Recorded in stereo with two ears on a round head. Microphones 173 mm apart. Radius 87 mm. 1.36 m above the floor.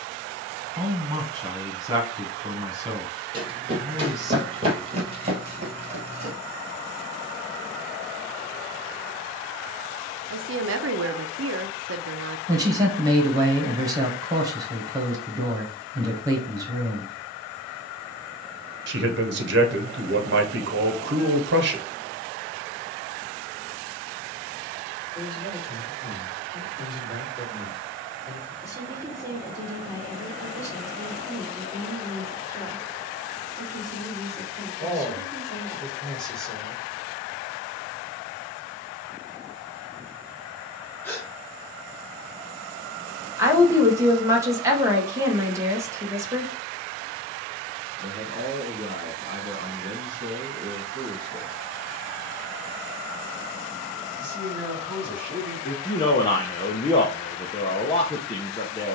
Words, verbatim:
How much I exacted from myself. Very subtle. I see him everywhere but here, said Bernard. When she sent the maid away and herself cautiously closed the door into Clayton's room. She had been subjected to what might be called cruel oppression. There was another time to come. It was about Bernard. She didn't say that duty by every condition to make peace was the only means of force. The continued use of force. Oh, she didn't say that. If necessary. I will be with you as much as ever I can, my dearest, he whispered. They had all arrived either on Wednesday or Thursday. See, now, Jose, if you know and I know, and we all know that there are a lot of things up there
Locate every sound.
0.8 s a man speaking: 20° right (ahead or behind), 1.3 m
3.3 s running footsteps: 25° right (ahead or behind), 2.5 m; by 6.3 s 35° right (ahead or behind), 1.6 m
10.3 s a woman speaking: 70° right (ahead or behind), 0.6 m
12.5 s a man speaking: 20° right (ahead or behind), 1.3 m
18.9 s a man speaking: 60° right (ahead or behind), 1.0 m
25.1 s a man speaking: 25° right (ahead or behind), 2.5 m
28.6 s a woman speaking: 15° right (ahead or behind), 3 m
34.8 s a man speaking: 5° left (ahead or behind), 1.8 m
41.0 s a gasp: 10° left (ahead or behind), 1.4 m
43.4 s a woman speaking: 15° right (ahead or behind), 1.2 m
48.0 s a man speaking: 40° right (ahead or behind), 2.5 m
54.2 s a man speaking: 10° right (ahead or behind), 3.5 m
55.9 s a man speaking: 25° left (ahead or behind), 0.7 m